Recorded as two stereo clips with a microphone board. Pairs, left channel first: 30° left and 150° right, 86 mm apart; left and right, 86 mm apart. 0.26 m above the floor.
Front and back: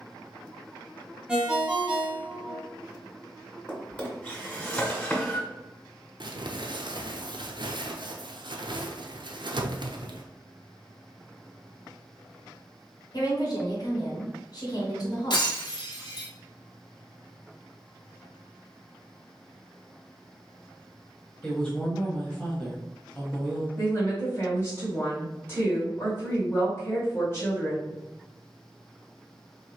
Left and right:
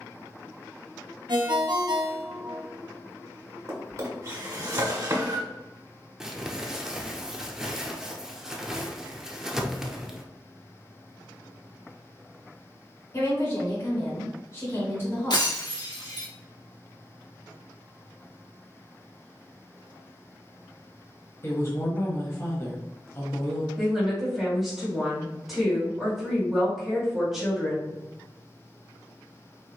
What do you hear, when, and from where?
1.3 s a ringtone: 70° right, 1.0 m
3.7 s a drawer: 45° right, 1.8 m
6.2 s crumpling: 175° right, 0.7 m
13.1 s a woman speaking: 40° left, 1.9 m
15.3 s breaking glass: 55° left, 1.4 m
21.4 s a woman speaking: 105° left, 1.1 m
23.8 s a woman speaking: 5° right, 1.6 m